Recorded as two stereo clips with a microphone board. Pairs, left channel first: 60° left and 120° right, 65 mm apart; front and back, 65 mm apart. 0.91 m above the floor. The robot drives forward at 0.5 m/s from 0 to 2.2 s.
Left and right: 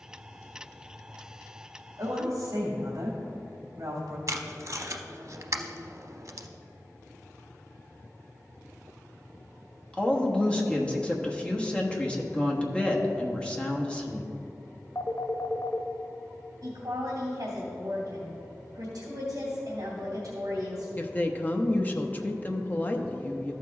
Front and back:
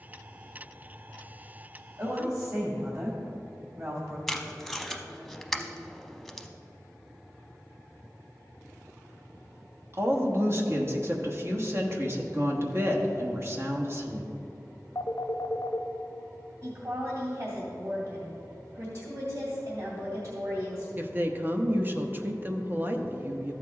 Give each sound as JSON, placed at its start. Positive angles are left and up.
{"t": 2.0, "sound": "a woman speaking", "azimuth_deg": -150, "distance_m": 2.0}
{"t": 4.3, "sound": "tape being pulled", "azimuth_deg": -90, "distance_m": 0.6}
{"t": 9.9, "sound": "a woman speaking", "azimuth_deg": 135, "distance_m": 1.2}
{"t": 14.9, "sound": "a phone ringing", "azimuth_deg": 25, "distance_m": 0.7}
{"t": 16.6, "sound": "a woman speaking", "azimuth_deg": -145, "distance_m": 2.5}
{"t": 21.0, "sound": "a woman speaking", "azimuth_deg": 125, "distance_m": 0.7}